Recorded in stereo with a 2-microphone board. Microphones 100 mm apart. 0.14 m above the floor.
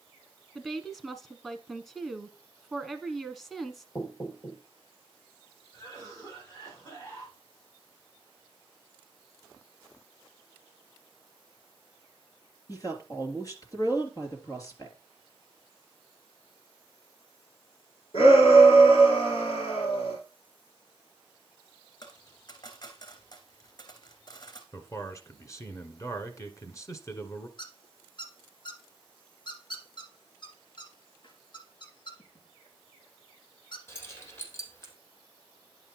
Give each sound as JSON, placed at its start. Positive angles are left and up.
{"t": 0.6, "sound": "a woman speaking", "side_deg": 0, "distance_m": 1.2}
{"t": 4.0, "sound": "knocking", "side_deg": 40, "distance_m": 7.5}
{"t": 5.7, "sound": "a cough", "side_deg": 35, "distance_m": 5.5}
{"t": 12.7, "sound": "a woman speaking", "side_deg": 35, "distance_m": 3.0}
{"t": 18.1, "sound": "a shout", "side_deg": 70, "distance_m": 3.0}
{"t": 22.0, "sound": "a dropped coin", "side_deg": 45, "distance_m": 3.0}
{"t": 24.7, "sound": "a man speaking", "side_deg": 30, "distance_m": 1.5}
{"t": 27.6, "sound": "a squeak", "side_deg": 50, "distance_m": 1.7}
{"t": 33.9, "sound": "keys jangling", "side_deg": 25, "distance_m": 3.0}